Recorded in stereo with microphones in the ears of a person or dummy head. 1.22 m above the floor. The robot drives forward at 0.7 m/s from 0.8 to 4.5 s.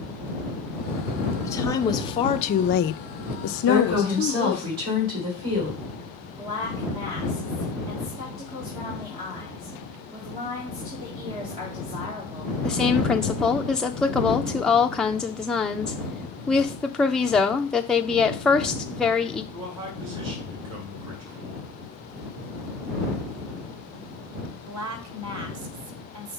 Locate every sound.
1.4 s a woman speaking: 25° left (ahead or behind), 1.3 m; by 4.7 s 30° left (ahead or behind), 1.1 m
3.7 s a woman speaking: 90° right, 4.5 m; by 5.8 s 80° right, 4.5 m
6.4 s a woman speaking: 25° right (ahead or behind), 1.9 m
12.6 s a woman speaking: centre (ahead or behind), 0.7 m
19.5 s a man speaking: 75° right (ahead or behind), 2.5 m
24.7 s a woman speaking: 90° right, 2 m